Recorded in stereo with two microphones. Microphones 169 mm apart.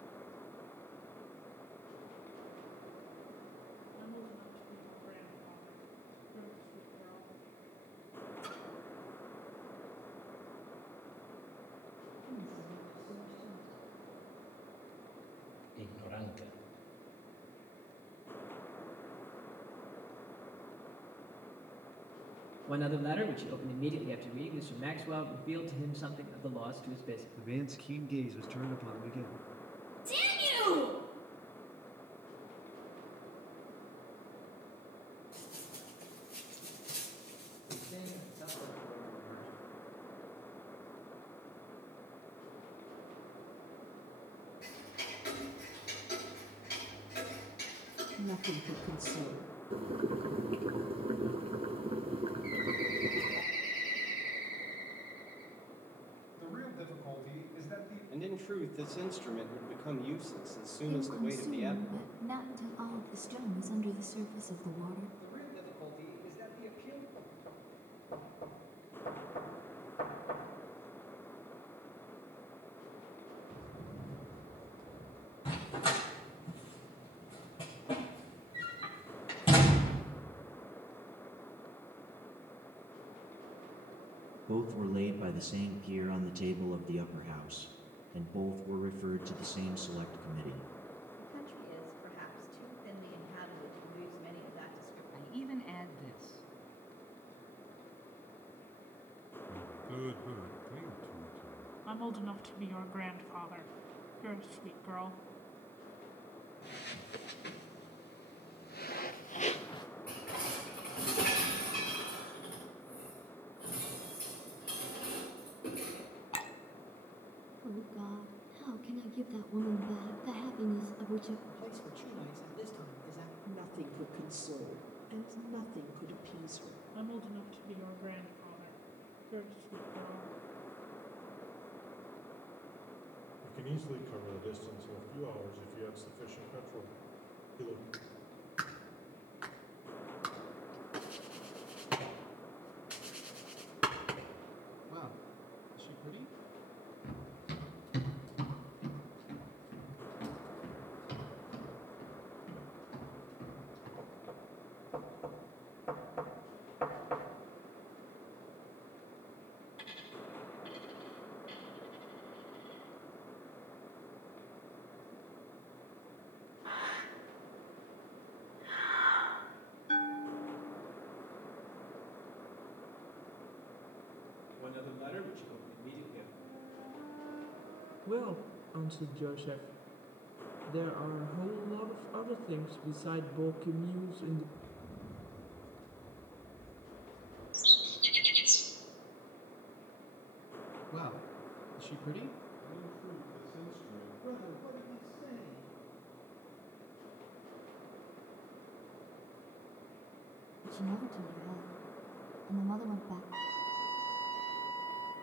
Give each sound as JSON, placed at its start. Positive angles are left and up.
{"t": 4.0, "sound": "a woman speaking", "side_deg": 65, "distance_m": 5.0}
{"t": 8.4, "sound": "a splash", "side_deg": 15, "distance_m": 5.0}
{"t": 12.3, "sound": "a woman speaking", "side_deg": 45, "distance_m": 5.5}
{"t": 15.8, "sound": "a man speaking", "side_deg": 60, "distance_m": 3.5}
{"t": 22.7, "sound": "a man speaking", "side_deg": 0, "distance_m": 2.5}
{"t": 27.4, "sound": "a man speaking", "side_deg": -5, "distance_m": 1.6}
{"t": 30.1, "sound": "a shout", "side_deg": 55, "distance_m": 3.5}
{"t": 35.3, "sound": "running footsteps", "side_deg": 60, "distance_m": 5.5}
{"t": 37.7, "sound": "a man speaking", "side_deg": 40, "distance_m": 9.5}
{"t": 44.6, "sound": "ticking", "side_deg": 75, "distance_m": 9.0}
{"t": 48.2, "sound": "a woman speaking", "side_deg": -45, "distance_m": 1.7}
{"t": 49.7, "sound": "boiling", "side_deg": -35, "distance_m": 1.3}
{"t": 52.4, "sound": "a bird", "side_deg": 55, "distance_m": 8.5}
{"t": 56.4, "sound": "a man speaking", "side_deg": 25, "distance_m": 9.0}
{"t": 58.1, "sound": "a man speaking", "side_deg": 0, "distance_m": 3.5}
{"t": 60.9, "sound": "a woman speaking", "side_deg": -15, "distance_m": 1.8}
{"t": 65.2, "sound": "a man speaking", "side_deg": 65, "distance_m": 5.5}
{"t": 67.2, "sound": "knocking", "side_deg": 55, "distance_m": 4.5}
{"t": 73.5, "sound": "footsteps", "side_deg": 60, "distance_m": 3.0}
{"t": 75.5, "sound": "a dog barking", "side_deg": 30, "distance_m": 4.5}
{"t": 84.5, "sound": "a man speaking", "side_deg": -55, "distance_m": 2.0}
{"t": 91.2, "sound": "a woman speaking", "side_deg": 70, "distance_m": 5.5}
{"t": 95.1, "sound": "a man speaking", "side_deg": 5, "distance_m": 1.0}
{"t": 99.5, "sound": "a man speaking", "side_deg": -10, "distance_m": 1.1}
{"t": 101.9, "sound": "a woman speaking", "side_deg": 0, "distance_m": 1.1}
{"t": 106.6, "sound": "footsteps", "side_deg": 85, "distance_m": 3.0}
{"t": 110.1, "sound": "dishes clattering", "side_deg": 75, "distance_m": 10.0}
{"t": 116.3, "sound": "a clink", "side_deg": 35, "distance_m": 0.9}
{"t": 117.6, "sound": "a woman speaking", "side_deg": -10, "distance_m": 1.2}
{"t": 121.5, "sound": "a man speaking", "side_deg": 35, "distance_m": 4.5}
{"t": 123.5, "sound": "a woman speaking", "side_deg": -45, "distance_m": 2.5}
{"t": 126.9, "sound": "a woman speaking", "side_deg": -30, "distance_m": 1.9}
{"t": 133.4, "sound": "a man speaking", "side_deg": 15, "distance_m": 5.5}
{"t": 137.9, "sound": "a clap", "side_deg": -10, "distance_m": 2.0}
{"t": 144.9, "sound": "a man speaking", "side_deg": -30, "distance_m": 1.2}
{"t": 147.0, "sound": "running footsteps", "side_deg": 70, "distance_m": 3.0}
{"t": 154.0, "sound": "knocking", "side_deg": 10, "distance_m": 3.5}
{"t": 159.8, "sound": "a dropped coin", "side_deg": 35, "distance_m": 5.5}
{"t": 166.7, "sound": "breathing", "side_deg": -30, "distance_m": 1.7}
{"t": 169.9, "sound": "a bell", "side_deg": 35, "distance_m": 1.1}
{"t": 174.6, "sound": "a man speaking", "side_deg": 50, "distance_m": 7.5}
{"t": 176.4, "sound": "a flute", "side_deg": 25, "distance_m": 4.0}
{"t": 178.1, "sound": "a woman speaking", "side_deg": -30, "distance_m": 1.8}
{"t": 184.5, "sound": "footsteps", "side_deg": 35, "distance_m": 9.5}
{"t": 187.5, "sound": "a bird", "side_deg": 10, "distance_m": 1.3}
{"t": 190.9, "sound": "a man speaking", "side_deg": 35, "distance_m": 1.5}
{"t": 192.6, "sound": "a man speaking", "side_deg": 70, "distance_m": 7.5}
{"t": 194.2, "sound": "a man speaking", "side_deg": 60, "distance_m": 5.0}
{"t": 200.6, "sound": "a woman speaking", "side_deg": -20, "distance_m": 1.0}
{"t": 203.3, "sound": "a trumpet", "side_deg": 15, "distance_m": 3.5}